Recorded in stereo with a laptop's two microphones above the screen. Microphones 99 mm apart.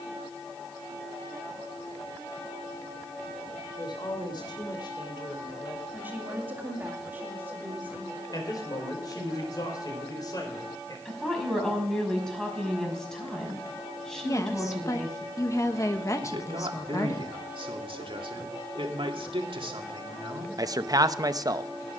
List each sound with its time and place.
3.8 s a woman speaking: 50° left (ahead or behind), 3 m
5.9 s a woman speaking: 20° right (ahead or behind), 2 m
8.3 s a man speaking: 40° left (ahead or behind), 4.5 m
11.1 s a woman speaking: 5° left (ahead or behind), 5.5 m
14.2 s a woman speaking: 30° left (ahead or behind), 1.0 m
16.2 s a man speaking: 60° right (ahead or behind), 2 m
20.6 s a man speaking: 40° right (ahead or behind), 0.7 m